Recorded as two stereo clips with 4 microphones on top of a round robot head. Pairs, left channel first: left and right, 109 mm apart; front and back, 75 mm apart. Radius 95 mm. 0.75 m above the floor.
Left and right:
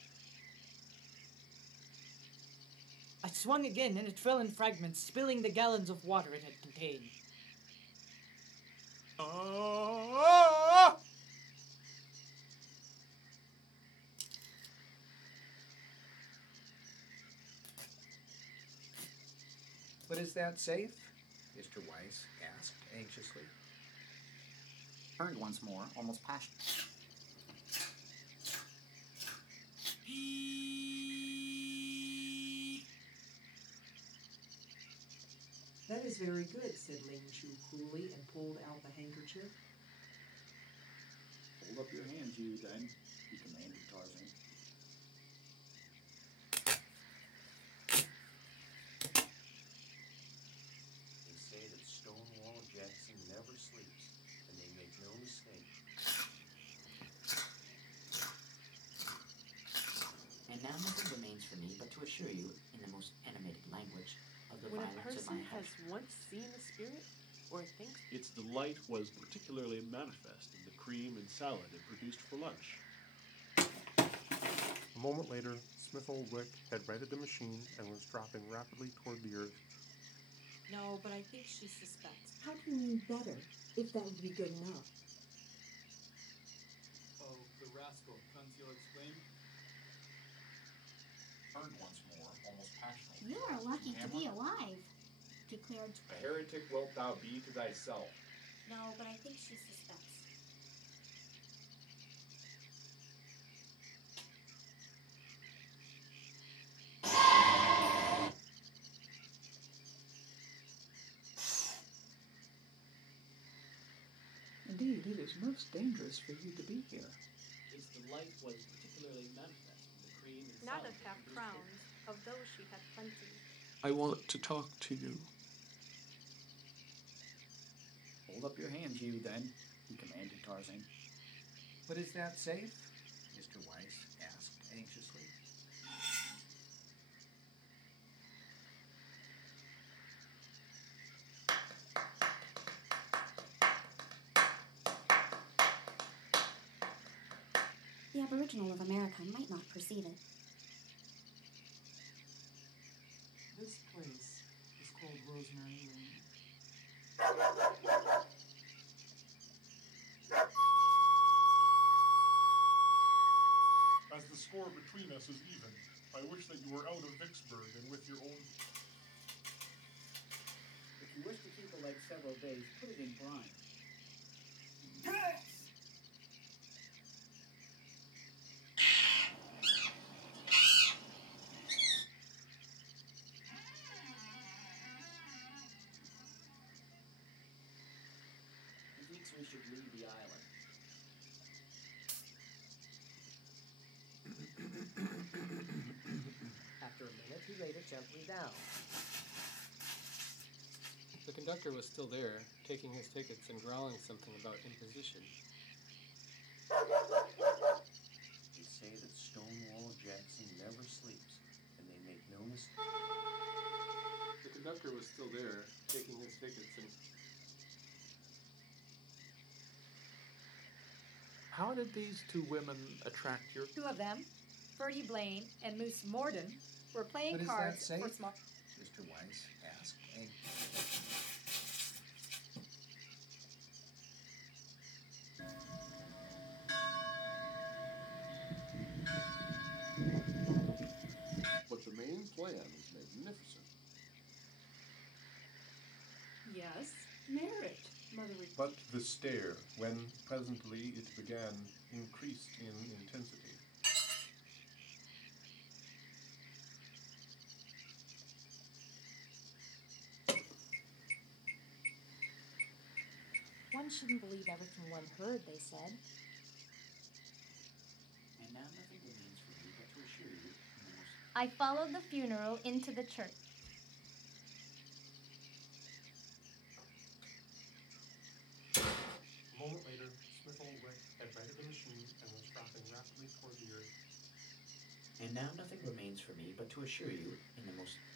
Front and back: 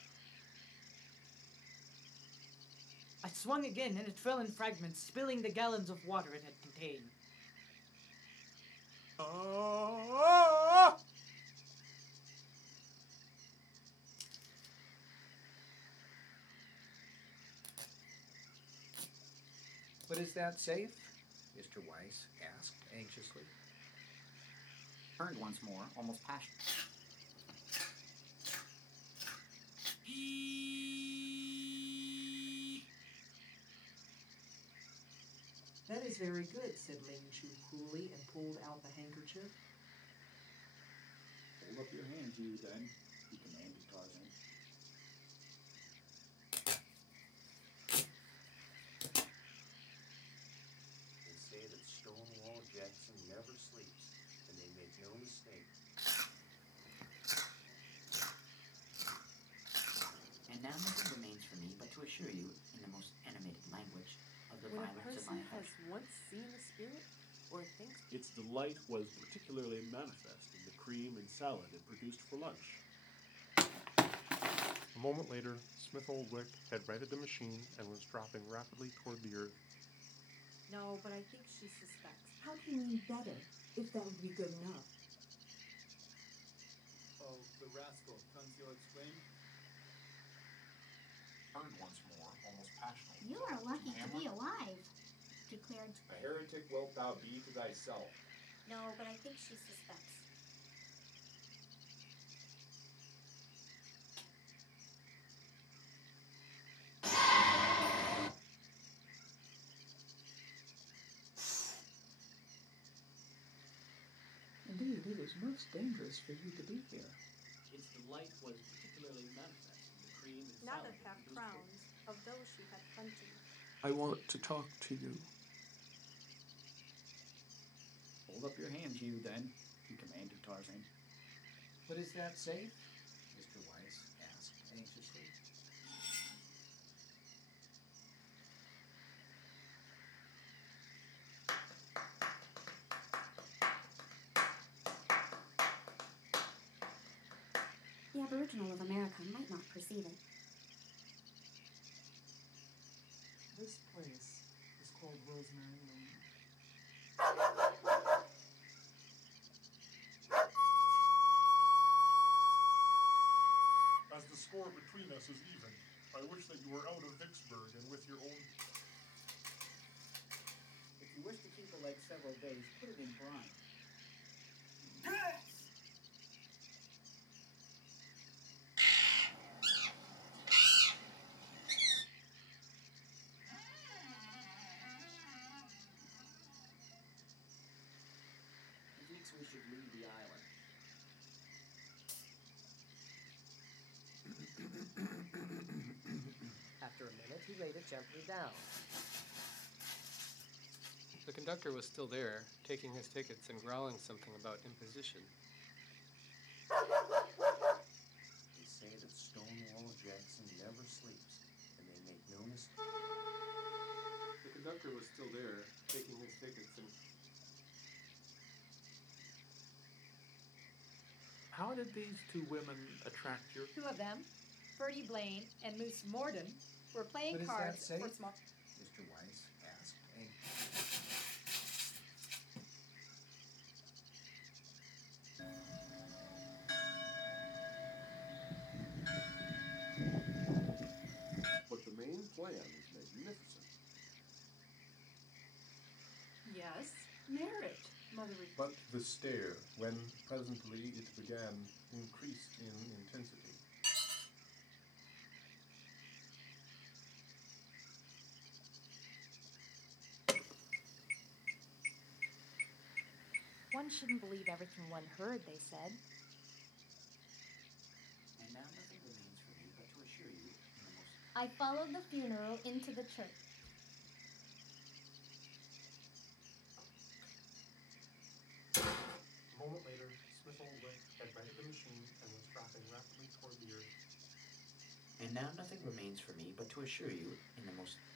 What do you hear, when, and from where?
3.2 s a man speaking: 80° right, 0.7 m
9.2 s a scream: straight behind, 0.6 m
14.2 s a crack: 80° right, 0.9 m
17.6 s tearing paper: 150° left, 0.5 m
20.1 s a man speaking: 145° left, 0.9 m
25.2 s a man speaking: 125° right, 0.8 m
26.6 s chewing: 75° left, 1.7 m
30.0 s a phone buzzing: 100° left, 2 m
35.9 s a woman speaking: 110° left, 2 m
41.6 s a man speaking: 160° right, 0.9 m
46.5 s tearing paper: 5° left, 0.6 m
51.2 s a man speaking: 60° left, 2.5 m
56.0 s chewing: 145° left, 0.6 m
60.5 s a man speaking: 115° right, 1.5 m
64.7 s a woman speaking: 15° left, 0.8 m
68.1 s a man speaking: 165° right, 0.9 m
73.6 s crumpling: 105° left, 0.9 m
75.0 s a man speaking: 60° left, 0.5 m
80.7 s a woman speaking: 115° right, 0.9 m
82.4 s a woman speaking: 140° left, 1.4 m
87.2 s a man speaking: 65° left, 2 m
91.5 s a man speaking: 90° left, 3 m
93.2 s a woman speaking: 90° right, 1.5 m
96.1 s a man speaking: 175° right, 1.5 m
98.7 s a woman speaking: 85° left, 2.0 m
104.2 s a snare drum: 70° left, 1.6 m
107.0 s a shout: 80° left, 2.5 m
111.4 s breathing: 165° right, 0.6 m
114.7 s a woman speaking: 145° right, 1.2 m
117.7 s a man speaking: 75° left, 2.5 m
120.6 s a woman speaking: 20° left, 0.9 m
123.8 s a woman speaking: 175° right, 0.6 m
128.3 s a man speaking: 135° right, 0.9 m
131.9 s a man speaking: 20° right, 0.9 m
135.8 s cutlery clinking: 5° right, 0.8 m
141.5 s a clap: 40° right, 0.6 m
148.1 s a woman speaking: 120° right, 0.9 m
153.5 s a woman speaking: 40° left, 1.8 m
157.2 s a dog barking: 95° left, 1.8 m
160.6 s a flute: 50° left, 0.5 m
164.1 s a man speaking: 50° left, 1.9 m
168.6 s a camera shutter: 125° left, 1.5 m
171.0 s a man speaking: 50° left, 1.8 m
174.8 s a shout: 80° left, 3 m
178.8 s a bird: 145° left, 1.2 m
183.5 s a squeak: 100° left, 2 m
189.0 s a man speaking: 45° left, 2.5 m
192.1 s a dropped coin: 15° right, 0.6 m
194.2 s a cough: 30° left, 0.9 m
196.8 s a man speaking: 145° left, 0.6 m
198.5 s crumpling: 30° left, 0.9 m
201.3 s a man speaking: 85° left, 0.7 m
206.7 s a dog barking: 95° left, 0.6 m
208.6 s a man speaking: 45° left, 1.6 m
212.8 s a violin: 30° right, 0.9 m
214.4 s a man speaking: 135° right, 1.0 m
215.9 s a dropped coin: 70° left, 0.8 m
221.5 s a man speaking: 50° right, 0.7 m
223.8 s a woman speaking: 40° right, 0.8 m
227.3 s a man speaking: 45° right, 0.9 m
230.4 s crumpling: 95° left, 2.5 m
235.4 s a bell: 40° left, 2 m
241.7 s a man speaking: 135° right, 0.8 m
246.4 s a woman speaking: 85° left, 2.5 m
248.6 s a man speaking: 35° left, 1.3 m
253.8 s dishes clattering: 175° right, 1.7 m
260.3 s an alarm: 90° left, 0.8 m
263.7 s a woman speaking: 115° left, 0.6 m
268.4 s a man speaking: 50° left, 2.5 m
271.4 s a woman speaking: 5° right, 0.8 m
273.6 s a door slam: 45° left, 2.5 m
279.5 s a man speaking: 55° left, 2.5 m
285.2 s a man speaking: 100° left, 2 m